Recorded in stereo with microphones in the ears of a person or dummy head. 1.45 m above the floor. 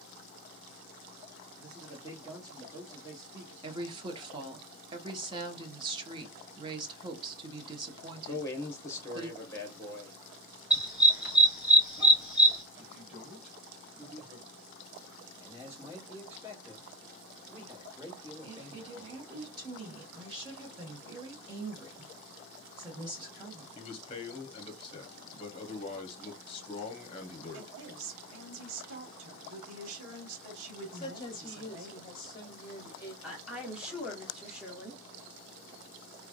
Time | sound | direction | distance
1.6 | a man speaking | 20° right (ahead or behind) | 0.9 m
3.6 | a woman speaking | 30° right (ahead or behind) | 0.9 m
8.3 | a man speaking | 15° left (ahead or behind) | 1.2 m
10.7 | a dog barking | 10° right (ahead or behind) | 2.5 m
12.8 | a man speaking | centre (ahead or behind) | 2.0 m
15.4 | a man speaking | 15° right (ahead or behind) | 1.9 m
18.4 | a woman speaking | 30° right (ahead or behind) | 1.8 m
23.8 | a man speaking | 30° left (ahead or behind) | 1.0 m
27.5 | a woman speaking | 85° right | 1.3 m
30.9 | a woman speaking | 25° left (ahead or behind) | 0.7 m
33.2 | a woman speaking | 10° right (ahead or behind) | 1.4 m